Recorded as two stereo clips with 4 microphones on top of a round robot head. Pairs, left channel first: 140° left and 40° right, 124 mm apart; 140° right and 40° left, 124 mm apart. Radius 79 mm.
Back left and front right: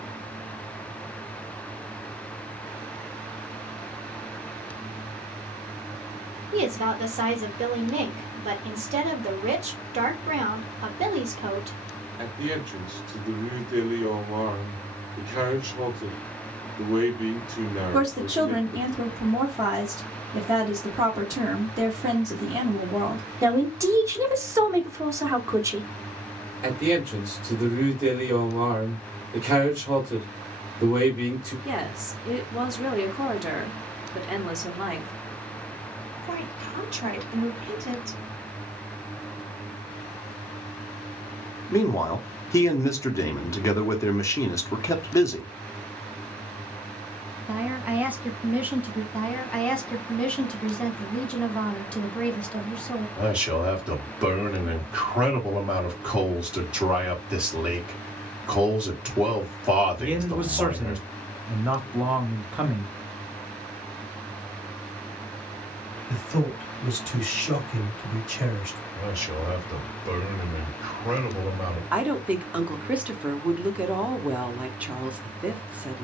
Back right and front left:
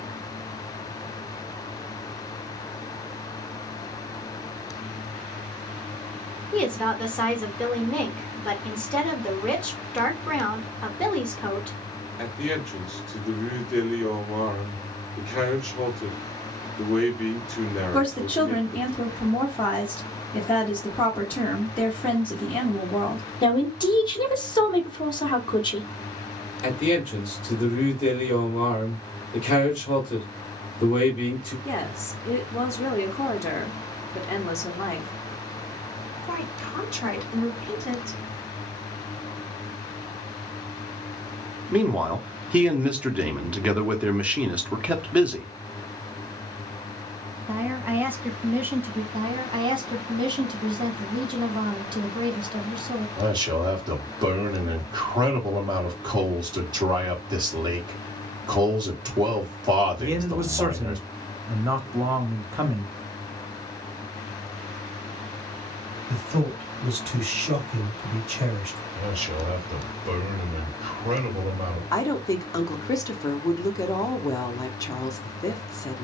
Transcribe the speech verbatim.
He is about the size of Billy Mink, but instead of the rich, dark brown of Billy's coat, at the entrance to the Rue de Lyon, the carriage halted, the way being too narrow. Of course, the children anthropomorphized, if that is the proper term, their friends of the animal world. No, indeed, she never saw me before, so how could she? At the entrance to the Rue de Lyon, the carriage halted, the way being too... Yes, it was really a corridor, but endless in length. Quite contrite and repentant. Meanwhile, he and Mister Damon, together with their machinist, were kept busy. Dyer, I ask your permission to be Dyer. I ask your permission to present the Legion of Honor to the bravest of your soul. I shall have to burn an incredible amount of coals to dry up this lake. Coals at twelve farthings. The end was certain, and not long in coming. The thought was too shocking to be cherished. I shall have to burn an incredible amount of... I don't think Uncle Christopher would look at all well like Charles the Fifth, said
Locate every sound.
6.5 s a woman speaking: 55° right, 1.4 m
12.2 s a man speaking: 55° right, 1.5 m
17.9 s a woman speaking: 75° right, 1.2 m
23.4 s a woman speaking: 100° right, 0.9 m
26.6 s a man speaking: 100° right, 1.3 m
31.6 s a woman speaking: 125° right, 0.8 m
36.2 s a woman speaking: 45° right, 1.6 m
41.7 s a man speaking: 105° left, 0.7 m
47.5 s a woman speaking: 10° left, 0.7 m
49.1 s a woman speaking: 60° left, 0.9 m
53.2 s a man speaking: 35° left, 1.2 m
60.0 s a man speaking: 20° left, 0.7 m
66.1 s a man speaking: 50° left, 2.0 m
69.0 s a man speaking: 35° left, 1.4 m
71.9 s a woman speaking: 110° right, 0.8 m